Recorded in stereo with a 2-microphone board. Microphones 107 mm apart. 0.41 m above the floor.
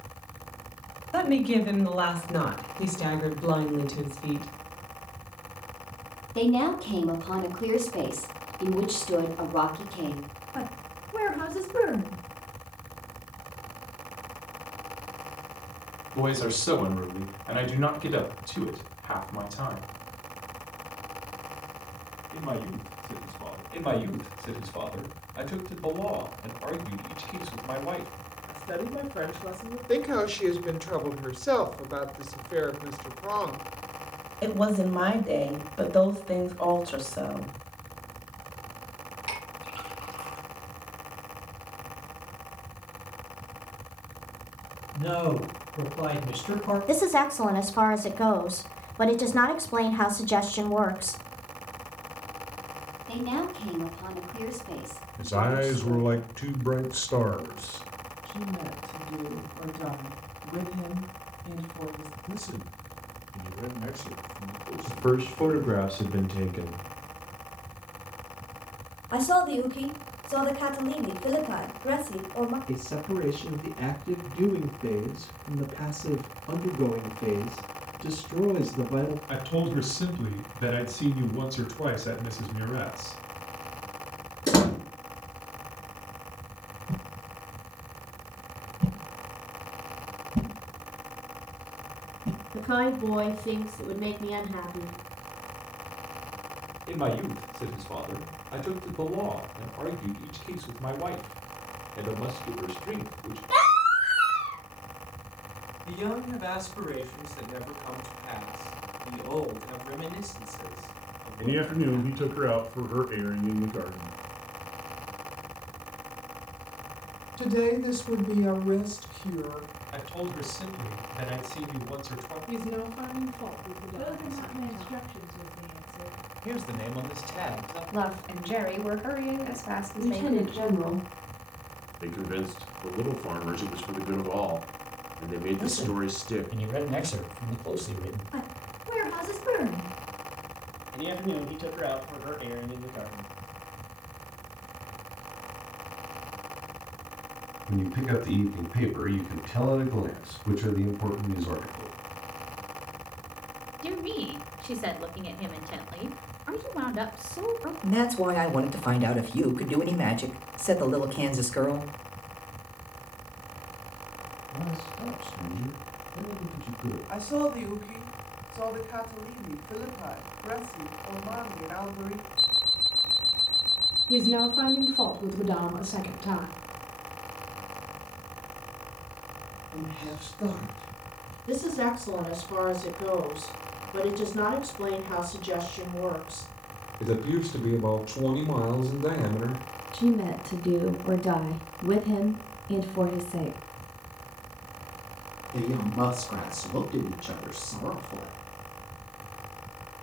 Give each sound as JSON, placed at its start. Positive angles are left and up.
{"t": 1.1, "sound": "a woman speaking", "side_deg": 0, "distance_m": 2.0}
{"t": 6.3, "sound": "a woman speaking", "side_deg": 55, "distance_m": 2.5}
{"t": 10.6, "sound": "a woman speaking", "side_deg": 15, "distance_m": 0.9}
{"t": 16.1, "sound": "a man speaking", "side_deg": 35, "distance_m": 3.5}
{"t": 22.3, "sound": "a man speaking", "side_deg": 20, "distance_m": 3.0}
{"t": 23.7, "sound": "a man speaking", "side_deg": 10, "distance_m": 2.5}
{"t": 28.5, "sound": "a woman speaking", "side_deg": 60, "distance_m": 5.0}
{"t": 29.9, "sound": "a woman speaking", "side_deg": -5, "distance_m": 0.9}
{"t": 34.4, "sound": "a woman speaking", "side_deg": 5, "distance_m": 1.9}
{"t": 39.3, "sound": "a clink", "side_deg": 50, "distance_m": 2.5}
{"t": 44.9, "sound": "a man speaking", "side_deg": 40, "distance_m": 3.5}
{"t": 46.9, "sound": "a woman speaking", "side_deg": 20, "distance_m": 0.8}
{"t": 53.1, "sound": "a woman speaking", "side_deg": 60, "distance_m": 2.5}
{"t": 55.2, "sound": "a man speaking", "side_deg": 25, "distance_m": 1.1}
{"t": 58.2, "sound": "a woman speaking", "side_deg": 45, "distance_m": 3.5}
{"t": 62.2, "sound": "a man speaking", "side_deg": 25, "distance_m": 3.0}
{"t": 64.9, "sound": "a man speaking", "side_deg": 10, "distance_m": 1.0}
{"t": 69.1, "sound": "a woman speaking", "side_deg": 55, "distance_m": 1.6}
{"t": 72.7, "sound": "a man speaking", "side_deg": 50, "distance_m": 3.5}
{"t": 79.3, "sound": "a man speaking", "side_deg": 65, "distance_m": 3.0}
{"t": 84.5, "sound": "a door slam", "side_deg": 35, "distance_m": 3.0}
{"t": 86.9, "sound": "a whoosh", "side_deg": -80, "distance_m": 0.7}
{"t": 92.5, "sound": "a woman speaking", "side_deg": 40, "distance_m": 5.5}
{"t": 96.9, "sound": "a man speaking", "side_deg": 0, "distance_m": 1.4}
{"t": 103.5, "sound": "a baby crying", "side_deg": 65, "distance_m": 3.0}
{"t": 105.8, "sound": "a man speaking", "side_deg": 25, "distance_m": 3.0}
{"t": 111.4, "sound": "a man speaking", "side_deg": -25, "distance_m": 1.5}
{"t": 117.4, "sound": "a woman speaking", "side_deg": 50, "distance_m": 1.7}
{"t": 119.9, "sound": "a man speaking", "side_deg": 0, "distance_m": 2.5}
{"t": 122.5, "sound": "a woman speaking", "side_deg": 45, "distance_m": 4.0}
{"t": 124.0, "sound": "a woman speaking", "side_deg": 35, "distance_m": 4.5}
{"t": 126.4, "sound": "a man speaking", "side_deg": 10, "distance_m": 1.2}
{"t": 127.9, "sound": "a woman speaking", "side_deg": 20, "distance_m": 2.0}
{"t": 130.0, "sound": "a woman speaking", "side_deg": 70, "distance_m": 3.0}
{"t": 132.0, "sound": "a man speaking", "side_deg": -10, "distance_m": 1.4}
{"t": 135.5, "sound": "a man speaking", "side_deg": 0, "distance_m": 2.0}
{"t": 138.3, "sound": "a woman speaking", "side_deg": 35, "distance_m": 3.5}
{"t": 140.9, "sound": "a man speaking", "side_deg": -40, "distance_m": 1.2}
{"t": 147.7, "sound": "a man speaking", "side_deg": -10, "distance_m": 2.0}
{"t": 153.8, "sound": "a woman speaking", "side_deg": -10, "distance_m": 1.1}
{"t": 157.8, "sound": "a man speaking", "side_deg": 20, "distance_m": 1.0}
{"t": 164.5, "sound": "a man speaking", "side_deg": 50, "distance_m": 1.7}
{"t": 167.1, "sound": "a woman speaking", "side_deg": 15, "distance_m": 1.5}
{"t": 172.4, "sound": "an alarm clock", "side_deg": -45, "distance_m": 1.3}
{"t": 174.1, "sound": "a woman speaking", "side_deg": 55, "distance_m": 2.5}
{"t": 179.7, "sound": "a man speaking", "side_deg": 15, "distance_m": 2.0}
{"t": 181.5, "sound": "a woman speaking", "side_deg": 50, "distance_m": 5.0}
{"t": 187.0, "sound": "a man speaking", "side_deg": 45, "distance_m": 1.2}
{"t": 189.9, "sound": "a woman speaking", "side_deg": 55, "distance_m": 3.0}
{"t": 195.5, "sound": "a woman speaking", "side_deg": 25, "distance_m": 2.0}